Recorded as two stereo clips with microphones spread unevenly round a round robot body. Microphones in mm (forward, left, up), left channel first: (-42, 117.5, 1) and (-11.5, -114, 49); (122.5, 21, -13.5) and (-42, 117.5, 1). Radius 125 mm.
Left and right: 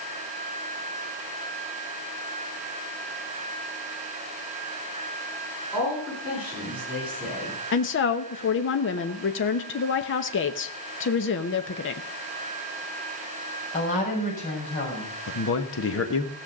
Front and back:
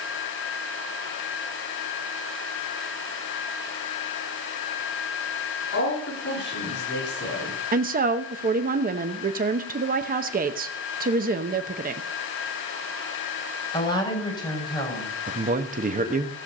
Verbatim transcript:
All professions, they say. And so, the forty-one women returned to the White House gates to resume their picketing. Aladdin returned home. Boy, did he hurt you?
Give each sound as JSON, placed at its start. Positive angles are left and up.
{"t": 5.7, "sound": "a woman speaking", "azimuth_deg": 5, "distance_m": 9.0}
{"t": 7.7, "sound": "a woman speaking", "azimuth_deg": 105, "distance_m": 0.9}
{"t": 13.7, "sound": "a woman speaking", "azimuth_deg": 40, "distance_m": 6.0}
{"t": 15.3, "sound": "a man speaking", "azimuth_deg": 100, "distance_m": 1.5}